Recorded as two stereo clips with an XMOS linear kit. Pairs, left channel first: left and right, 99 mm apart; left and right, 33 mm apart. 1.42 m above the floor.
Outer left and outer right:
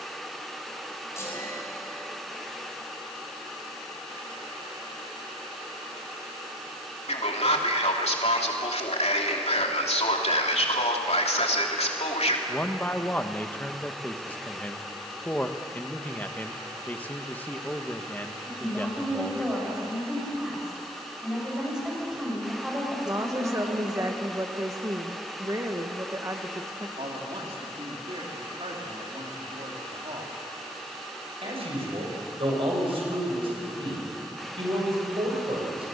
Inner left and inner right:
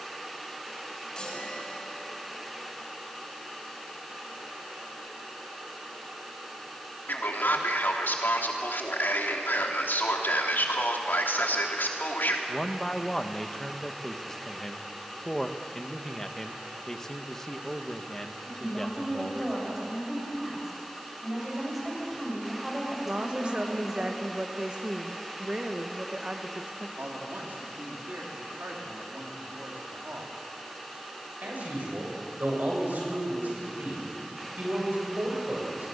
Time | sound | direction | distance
1.1 | a chime | 25° left (ahead or behind) | 5.5 m
7.1 | a man speaking | 80° left | 3 m
12.5 | a man speaking | 15° left (ahead or behind) | 1.4 m
18.5 | a woman speaking | 5° right (ahead or behind) | 6 m
23.1 | a woman speaking | 30° right (ahead or behind) | 1.6 m
27.0 | a man speaking | 65° right (ahead or behind) | 3.5 m
31.4 | a man speaking | 60° right (ahead or behind) | 7 m